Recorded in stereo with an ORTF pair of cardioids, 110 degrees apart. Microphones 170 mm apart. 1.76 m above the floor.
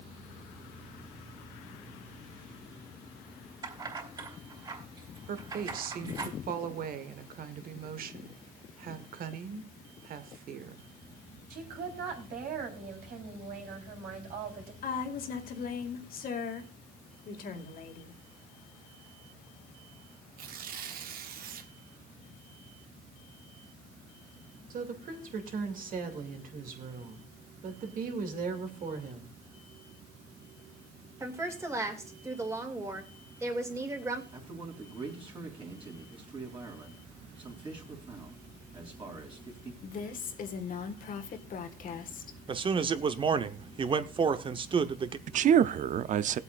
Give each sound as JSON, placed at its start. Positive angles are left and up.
{"t": 3.6, "sound": "keys jangling", "azimuth_deg": -25, "distance_m": 4.0}
{"t": 5.3, "sound": "a woman speaking", "azimuth_deg": -60, "distance_m": 1.5}
{"t": 11.5, "sound": "a woman speaking", "azimuth_deg": -60, "distance_m": 3.5}
{"t": 14.8, "sound": "a woman speaking", "azimuth_deg": 60, "distance_m": 2.0}
{"t": 20.4, "sound": "tearing paper", "azimuth_deg": -60, "distance_m": 1.2}
{"t": 24.7, "sound": "a woman speaking", "azimuth_deg": -55, "distance_m": 2.5}
{"t": 31.2, "sound": "a woman speaking", "azimuth_deg": -15, "distance_m": 2.5}
{"t": 34.3, "sound": "a man speaking", "azimuth_deg": -30, "distance_m": 3.5}
{"t": 39.8, "sound": "a woman speaking", "azimuth_deg": 55, "distance_m": 1.6}
{"t": 42.5, "sound": "a man speaking", "azimuth_deg": -30, "distance_m": 0.9}
{"t": 45.3, "sound": "a man speaking", "azimuth_deg": -45, "distance_m": 0.6}